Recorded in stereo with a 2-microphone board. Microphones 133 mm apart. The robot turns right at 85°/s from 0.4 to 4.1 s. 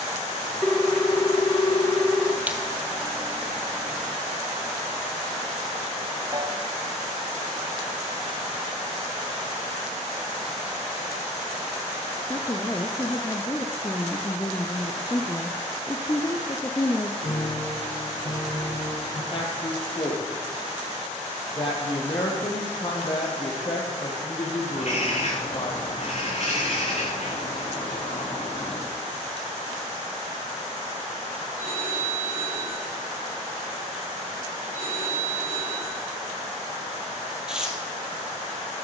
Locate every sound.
0.6 s a ringtone: 15° left, 0.6 m; by 2.4 s 165° left, 0.6 m
2.5 s a splash: 10° right (ahead or behind), 1.8 m; by 2.6 s centre (ahead or behind), 1.8 m
6.3 s a piano: 30° right (ahead or behind), 1.3 m
12.3 s a woman speaking: 25° left (ahead or behind), 1.2 m
17.2 s a piano: 60° left (ahead or behind), 5.5 m
19.3 s a man speaking: 40° left (ahead or behind), 3.5 m
24.7 s a bird: 55° left (ahead or behind), 5 m
31.6 s a phone ringing: 60° right (ahead or behind), 9.5 m
37.5 s tearing paper: 5° right (ahead or behind), 3 m